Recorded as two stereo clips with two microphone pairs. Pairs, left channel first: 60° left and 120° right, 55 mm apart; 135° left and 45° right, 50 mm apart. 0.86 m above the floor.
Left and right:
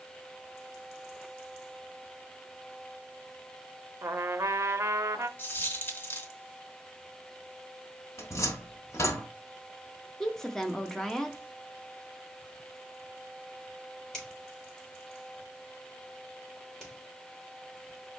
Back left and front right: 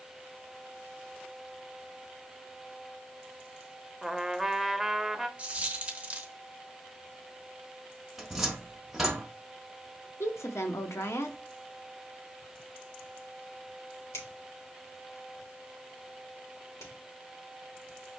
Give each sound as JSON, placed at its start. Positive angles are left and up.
{"t": 4.0, "sound": "a trumpet", "azimuth_deg": -120, "distance_m": 0.5}
{"t": 5.4, "sound": "a dropped coin", "azimuth_deg": 20, "distance_m": 0.8}
{"t": 8.2, "sound": "a cupboard door", "azimuth_deg": 40, "distance_m": 1.2}
{"t": 10.2, "sound": "a woman speaking", "azimuth_deg": 140, "distance_m": 0.9}
{"t": 14.1, "sound": "a finger snap", "azimuth_deg": 140, "distance_m": 3.5}